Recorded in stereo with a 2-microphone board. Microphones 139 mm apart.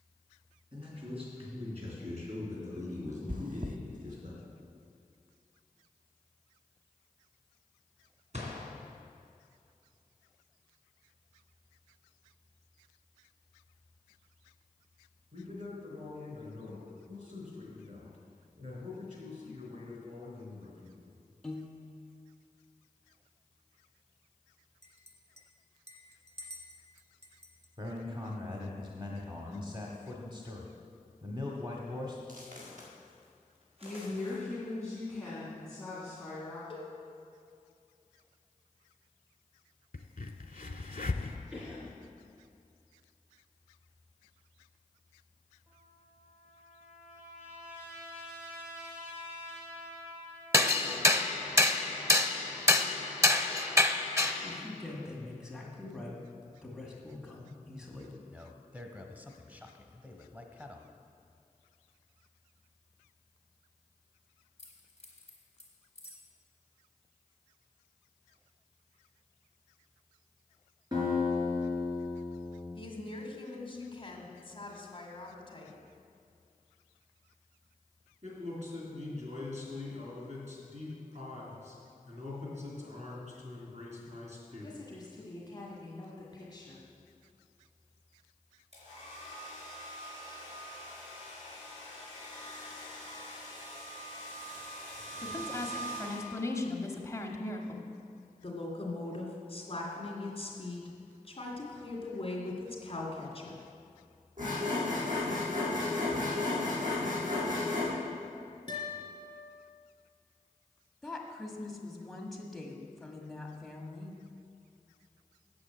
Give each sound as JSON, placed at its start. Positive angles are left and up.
{"t": 0.7, "sound": "a man speaking", "side_deg": -35, "distance_m": 3.5}
{"t": 3.3, "sound": "chewing", "side_deg": -65, "distance_m": 0.5}
{"t": 8.3, "sound": "a gunshot", "side_deg": -55, "distance_m": 2.0}
{"t": 15.3, "sound": "a man speaking", "side_deg": -65, "distance_m": 3.5}
{"t": 21.4, "sound": "a piano", "side_deg": 5, "distance_m": 1.3}
{"t": 24.8, "sound": "a clink", "side_deg": -55, "distance_m": 1.6}
{"t": 27.8, "sound": "a man speaking", "side_deg": -35, "distance_m": 1.1}
{"t": 32.3, "sound": "footsteps", "side_deg": -65, "distance_m": 4.0}
{"t": 33.8, "sound": "a woman speaking", "side_deg": 5, "distance_m": 3.0}
{"t": 36.7, "sound": "a cowbell", "side_deg": 40, "distance_m": 1.9}
{"t": 39.9, "sound": "a crack", "side_deg": 75, "distance_m": 0.8}
{"t": 41.5, "sound": "a cough", "side_deg": -5, "distance_m": 3.5}
{"t": 45.7, "sound": "a trumpet", "side_deg": -10, "distance_m": 3.0}
{"t": 50.5, "sound": "hammering", "side_deg": -20, "distance_m": 0.6}
{"t": 54.4, "sound": "a man speaking", "side_deg": -5, "distance_m": 2.5}
{"t": 58.3, "sound": "a man speaking", "side_deg": -10, "distance_m": 1.1}
{"t": 64.6, "sound": "keys jangling", "side_deg": 45, "distance_m": 3.5}
{"t": 70.9, "sound": "a guitar", "side_deg": -30, "distance_m": 4.0}
{"t": 72.8, "sound": "a woman speaking", "side_deg": 35, "distance_m": 1.9}
{"t": 78.2, "sound": "a man speaking", "side_deg": -55, "distance_m": 3.0}
{"t": 84.6, "sound": "a woman speaking", "side_deg": 30, "distance_m": 1.7}
{"t": 88.7, "sound": "a hair dryer", "side_deg": -50, "distance_m": 4.0}
{"t": 95.2, "sound": "a woman speaking", "side_deg": 20, "distance_m": 1.2}
{"t": 98.4, "sound": "a woman speaking", "side_deg": 40, "distance_m": 2.5}
{"t": 104.4, "sound": "sawing", "side_deg": -65, "distance_m": 4.5}
{"t": 108.7, "sound": "a guitar", "side_deg": -65, "distance_m": 3.0}
{"t": 111.0, "sound": "a woman speaking", "side_deg": 0, "distance_m": 1.5}